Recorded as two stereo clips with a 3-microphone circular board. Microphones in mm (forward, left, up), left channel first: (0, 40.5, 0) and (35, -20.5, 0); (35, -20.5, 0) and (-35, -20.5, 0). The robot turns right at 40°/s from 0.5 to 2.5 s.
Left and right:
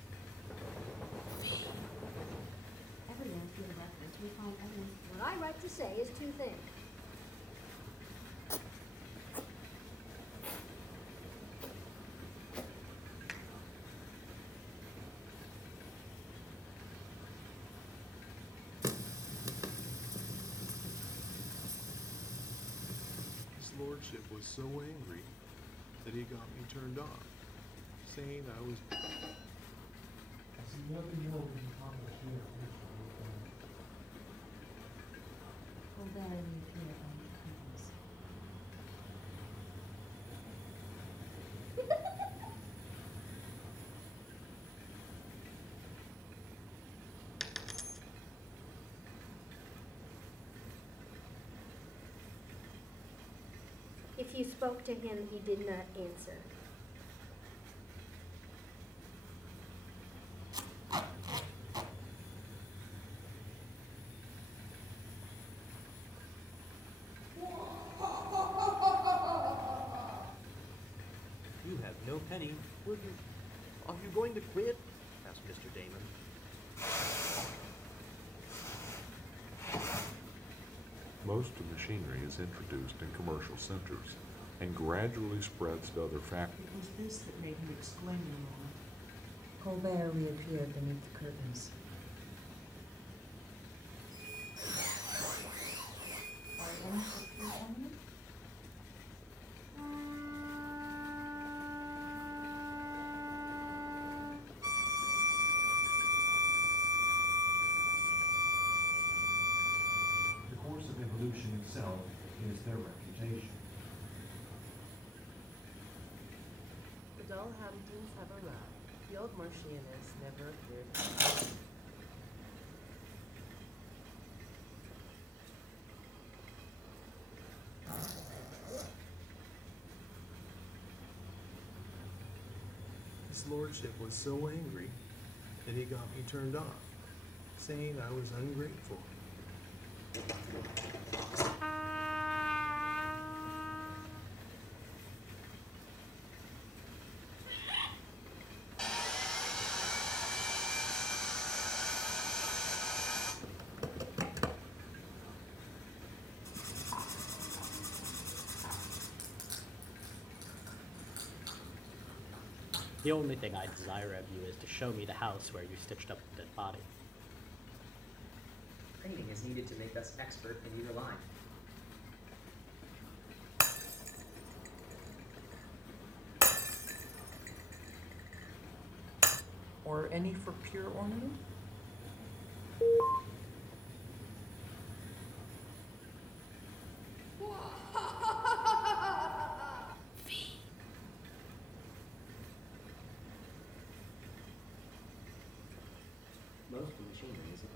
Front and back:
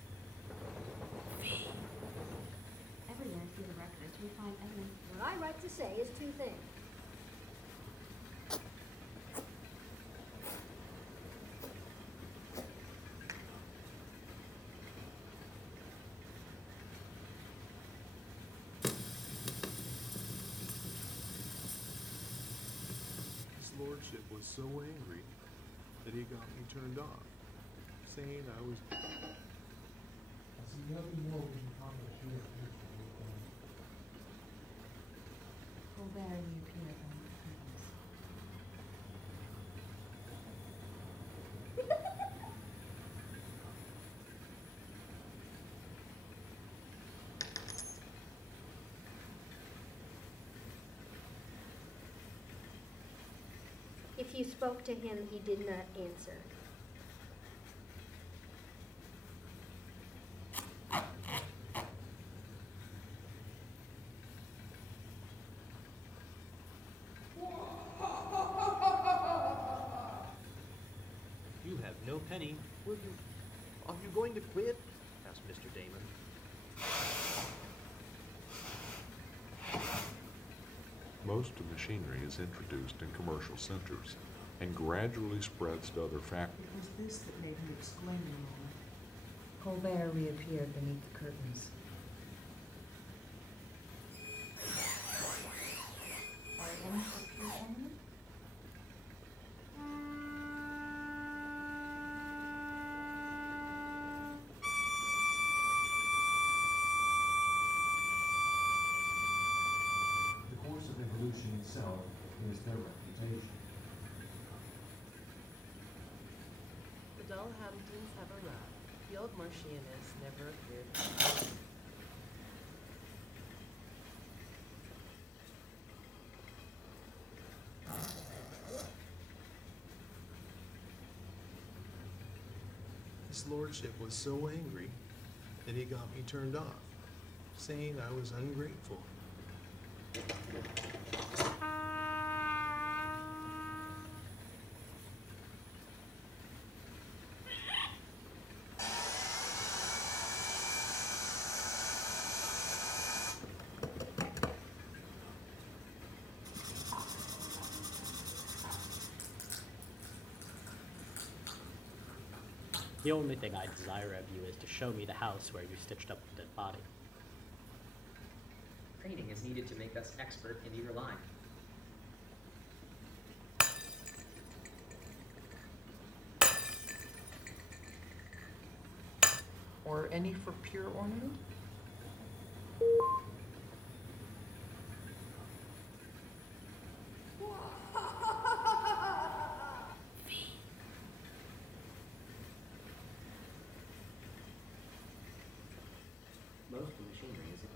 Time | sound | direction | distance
1.3 | whispering | 115° left | 1.9 m
3.1 | a woman speaking | 110° left | 4 m
5.1 | a woman speaking | 140° left | 1.8 m
8.5 | footsteps | 80° left | 0.8 m
13.3 | a finger snap | 145° right | 2.5 m
18.8 | a running tap | 90° right | 0.9 m
23.6 | a man speaking | 165° left | 0.9 m
28.9 | a bell | 135° right | 1.4 m
30.6 | a man speaking | 35° right | 8 m
35.9 | a woman speaking | 110° left | 3 m
41.8 | a giggle | 50° right | 2.5 m
47.4 | a dropped coin | 35° left | 1.6 m
54.2 | a woman speaking | 110° right | 1.9 m
60.5 | tape being pulled | 65° right | 1.9 m
67.4 | laughter | 70° right | 8.5 m
71.5 | a man speaking | 110° left | 1.5 m
72.8 | a man speaking | 65° left | 1.0 m
76.8 | a whoosh | 75° left | 5 m
81.2 | a man speaking | 75° right | 1.0 m
86.6 | a woman speaking | 30° right | 3.5 m
89.6 | a woman speaking | 65° right | 1.9 m
94.1 | a squeak | 60° right | 8 m
96.6 | a woman speaking | 95° left | 3.5 m
99.7 | a flute | 80° right | 8 m
104.6 | a violin | 90° right | 1.5 m
110.4 | a man speaking | straight ahead | 4 m
117.2 | a woman speaking | 95° right | 1.8 m
120.9 | scissors | 110° right | 3 m
127.8 | a zipper | 85° right | 2.5 m
133.3 | a man speaking | 85° left | 1.4 m
140.1 | crumpling | 80° left | 7.5 m
141.6 | a trumpet | 45° left | 0.9 m
147.5 | a bird | 55° right | 1.8 m
148.8 | sawing | 45° left | 4 m
153.4 | typing on a keyboard | 30° right | 1.1 m
156.4 | cutlery clinking | 165° left | 3 m
159.2 | crushing | 55° right | 8.5 m
163.0 | a man speaking | 120° right | 0.8 m
169.0 | a man speaking | 75° left | 7.5 m
173.6 | breaking glass | 100° right | 0.8 m
179.8 | a woman speaking | 110° right | 1.5 m
182.8 | an alarm | 155° left | 1.0 m
187.4 | laughter | 40° left | 2 m
190.1 | whispering | 160° right | 1.0 m
196.7 | a man speaking | 115° left | 6.5 m